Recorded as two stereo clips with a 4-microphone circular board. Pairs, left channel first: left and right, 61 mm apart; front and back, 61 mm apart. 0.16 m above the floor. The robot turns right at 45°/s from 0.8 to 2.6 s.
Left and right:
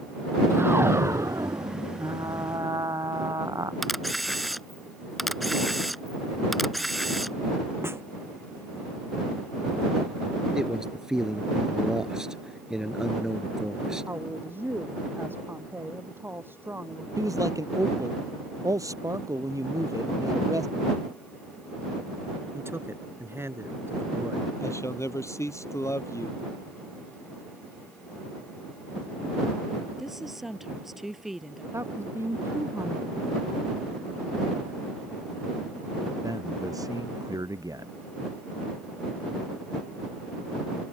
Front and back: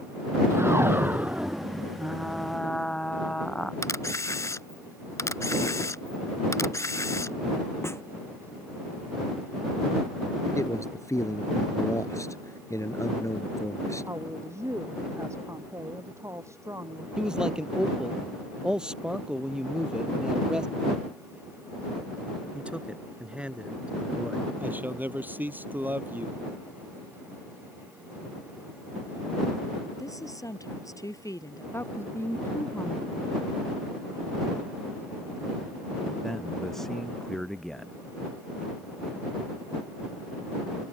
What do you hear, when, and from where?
0.5 s a whoosh: 135° right; by 1.9 s 85° right
2.0 s frying: 105° right; by 3.7 s 80° right
3.8 s a camera shutter: straight ahead
7.8 s a snare drum: 45° right
10.6 s a man speaking: 10° right
14.1 s a woman speaking: 145° right
17.2 s a man speaking: 105° right
22.5 s a man speaking: 115° right
24.6 s a man speaking: 120° left
30.0 s a woman speaking: 5° right
31.7 s a woman speaking: 45° right
36.2 s a man speaking: 85° right